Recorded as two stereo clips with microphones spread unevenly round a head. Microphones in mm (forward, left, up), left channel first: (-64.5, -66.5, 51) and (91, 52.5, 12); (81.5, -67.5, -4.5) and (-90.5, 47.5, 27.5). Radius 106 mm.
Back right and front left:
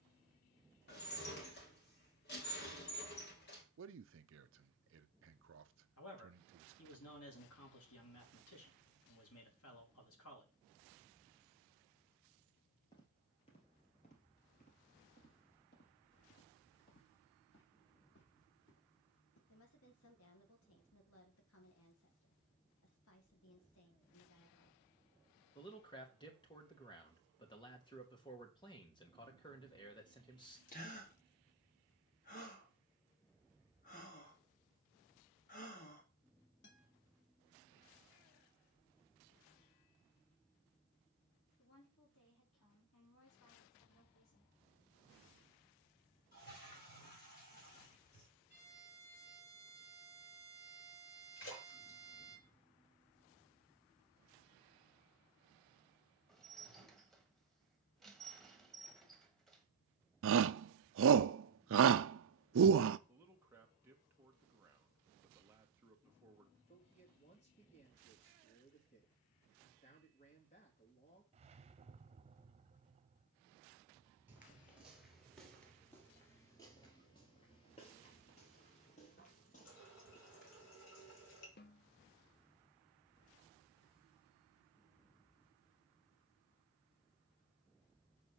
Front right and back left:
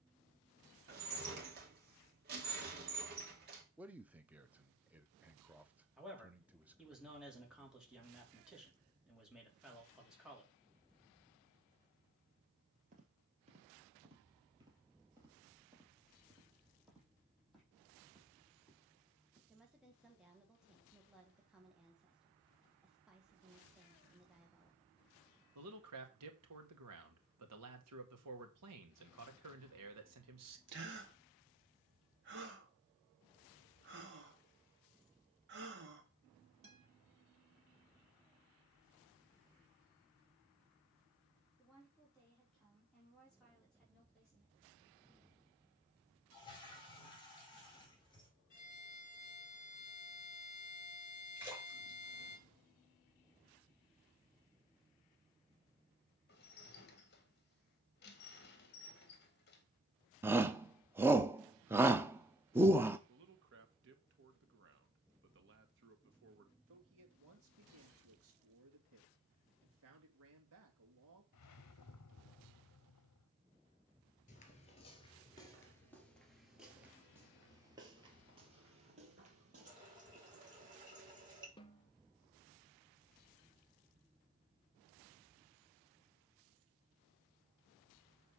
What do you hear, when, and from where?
0.9 s dishes clattering: 175° right, 2.5 m
3.8 s a man speaking: 70° left, 0.7 m
6.0 s a man speaking: 130° right, 3 m
12.9 s footsteps: 165° left, 2.5 m; by 19.4 s 120° right, 4.5 m
19.5 s a woman speaking: 130° right, 1.8 m
25.6 s a man speaking: 150° left, 2.0 m
30.7 s a gasp: 175° left, 2 m
36.6 s a guitar: 165° right, 1.9 m
41.6 s a woman speaking: 120° right, 3.5 m
46.3 s a toilet flushing: 105° right, 5 m
48.5 s a violin: 85° right, 3 m
51.4 s a splash: 135° right, 4.5 m
56.3 s dishes clattering: 65° right, 1.2 m
60.2 s a shout: 70° left, 0.6 m
63.1 s a man speaking: 120° left, 1.4 m
66.7 s a man speaking: 160° left, 2.5 m
71.3 s a whoosh: 25° right, 0.7 m
74.3 s footsteps: 55° right, 1.8 m; by 80.7 s straight behind, 3 m
79.7 s a running tap: 145° right, 3 m
81.6 s a snare drum: 105° right, 0.8 m